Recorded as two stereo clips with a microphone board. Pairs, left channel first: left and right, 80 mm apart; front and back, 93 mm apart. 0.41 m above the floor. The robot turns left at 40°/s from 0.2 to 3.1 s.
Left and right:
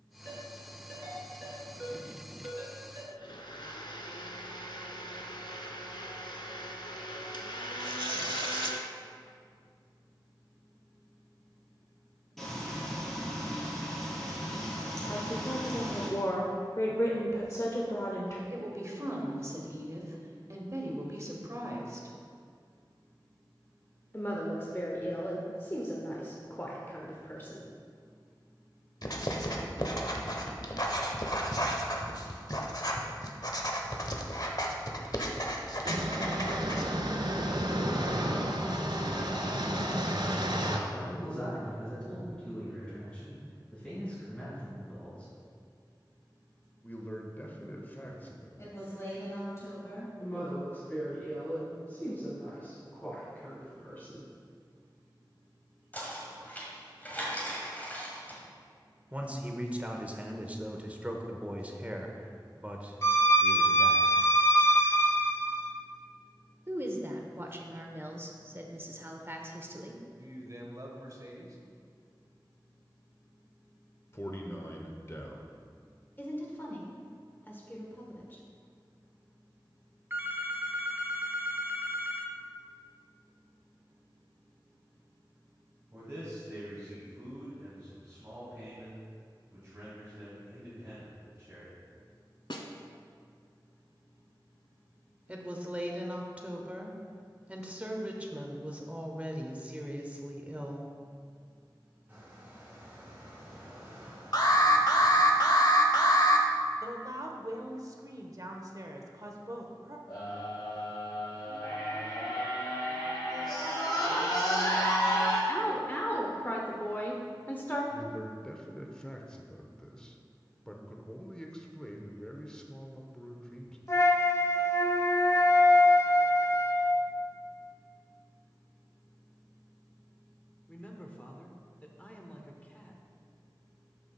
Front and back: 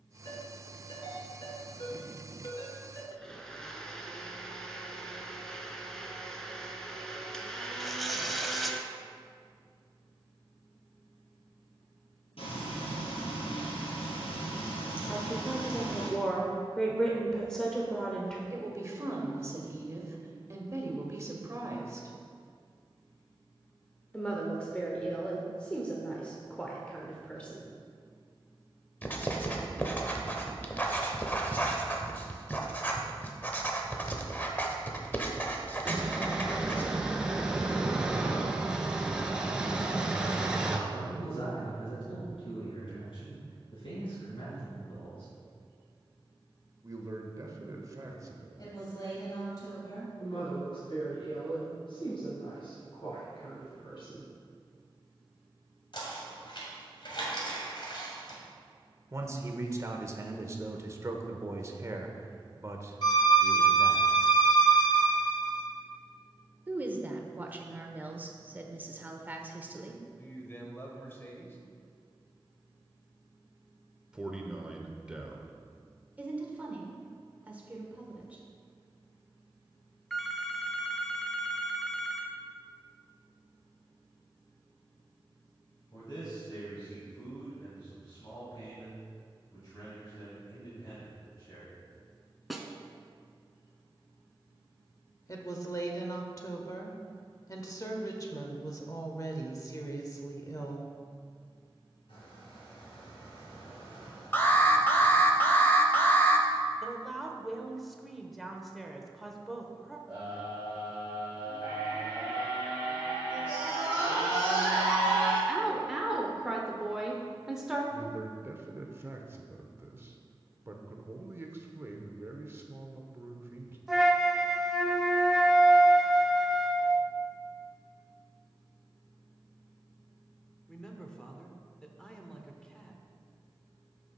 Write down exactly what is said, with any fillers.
After five years of war, Great Britain put such a broad inter- It will be fun, said Edith, and Betty will be surprised. Mother looks very ill and seems a nice, quiet kind of person. Optical zoom has a total two-waveguide transmission with famous chromatin bulbs. We learned definite facts about it. It was late in October. Mother looks very ill and seems a nice, quiet kind of person. Once he reached out his hand as though to stroke the boy's hair, but drew it back. "Who is that watching our mills?" said Missus Halifax hastily. "Do them love Mercedes?" Forty-nine down. "Isn't it funny?" asked Peter Pavlovich. For this they receive food and some small payment, which renders them independent of charity. It was late in October, and Sir Richmond was already seriously ill. A loud wailing scream downstairs caused both her Ow, ow, cried the boy, and started. We learned definite facts about this, but could only explain the very small number of dreams. Remember, Father, that I am like a cat.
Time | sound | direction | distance
0.2 | a ringtone | 55° left | 3.5 m
3.1 | a blender | 85° left | 0.9 m
7.8 | tearing paper | 90° right | 0.7 m
12.4 | frying | straight ahead | 3 m
15.1 | a woman speaking | 80° left | 0.9 m
18.5 | a woman speaking | 130° right | 1.5 m
24.1 | a woman speaking | 65° left | 1.0 m
29.0 | writing | 70° left | 0.9 m
35.9 | a squeak | 100° right | 0.9 m
40.9 | a man speaking | 10° left | 3.5 m
46.8 | a man speaking | 145° left | 1.2 m
48.6 | a woman speaking | 40° left | 3 m
50.2 | a woman speaking | 20° left | 2.5 m
55.9 | knocking | 20° left | 1.9 m
59.1 | a man speaking | 150° right | 0.9 m
63.0 | a violin | 35° left | 0.9 m
66.7 | a woman speaking | 125° right | 0.9 m
70.2 | a man speaking | 60° right | 1.5 m
74.1 | a man speaking | 110° left | 0.9 m
76.2 | a woman speaking | 125° left | 1.4 m
80.1 | a phone ringing | 85° right | 0.8 m
85.9 | a man speaking | 40° right | 2.5 m
92.5 | a snare drum | 90° left | 1.0 m
95.3 | a woman speaking | 25° right | 1.1 m
102.1 | a squeak | 20° right | 3 m
104.3 | an alarm | 65° left | 1.0 m
106.8 | a woman speaking | 90° right | 1.0 m
110.1 | a scream | 110° left | 2.5 m
115.5 | a woman speaking | 105° left | 0.8 m
117.9 | a man speaking | 160° left | 0.8 m
123.9 | a flute | 95° left | 0.5 m
130.7 | a man speaking | 65° left | 0.9 m